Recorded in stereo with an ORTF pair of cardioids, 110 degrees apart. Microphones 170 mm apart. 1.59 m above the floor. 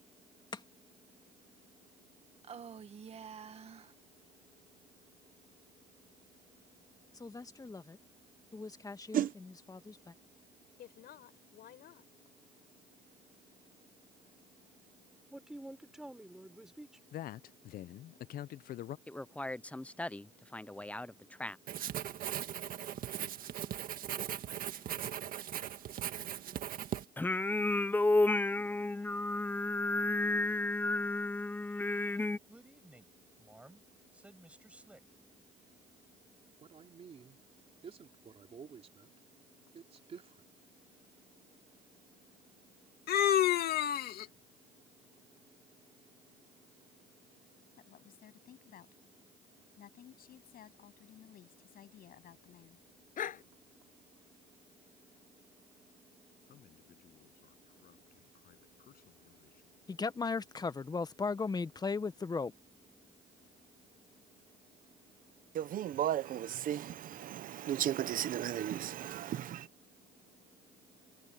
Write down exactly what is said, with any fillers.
Oh, yeah. Sylvester Lovett, who was cashier in his father's bank. If not, why not? What do you want to tell me, Lord Wisbeach? That, then, accounted for the... It required some study to find a way out of the trap. Good evening, Marm, said Mister Slick. What I mean isn't what I've always meant. It's different. But what was there to think about? Nothing she had said altered in the least his idea about the man. Some individuals are corrupt in private personal relations. He kept Myers covered while Spargo made play with the rope. Eu vim embora com você. Não tinha acontecido nada disso.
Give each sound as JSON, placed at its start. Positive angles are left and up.
{"t": 0.5, "sound": "chopping", "azimuth_deg": 25}
{"t": 2.4, "sound": "a woman speaking", "azimuth_deg": -35}
{"t": 7.1, "sound": "a woman speaking", "azimuth_deg": 20}
{"t": 9.1, "sound": "a whoosh", "azimuth_deg": -55}
{"t": 10.8, "sound": "a woman speaking", "azimuth_deg": 70}
{"t": 15.3, "sound": "a man speaking", "azimuth_deg": 0}
{"t": 17.1, "sound": "a man speaking", "azimuth_deg": 60}
{"t": 19.1, "sound": "a man speaking", "azimuth_deg": 10}
{"t": 21.7, "sound": "writing", "azimuth_deg": -60}
{"t": 27.2, "sound": "singing", "azimuth_deg": 10}
{"t": 32.5, "sound": "a man speaking", "azimuth_deg": -5}
{"t": 36.6, "sound": "a man speaking", "azimuth_deg": -35}
{"t": 43.1, "sound": "a scream", "azimuth_deg": 65}
{"t": 47.8, "sound": "a woman speaking", "azimuth_deg": 60}
{"t": 53.2, "sound": "a dog barking", "azimuth_deg": 55}
{"t": 56.5, "sound": "a man speaking", "azimuth_deg": 60}
{"t": 59.9, "sound": "a man speaking", "azimuth_deg": 25}
{"t": 65.5, "sound": "a man speaking", "azimuth_deg": -55}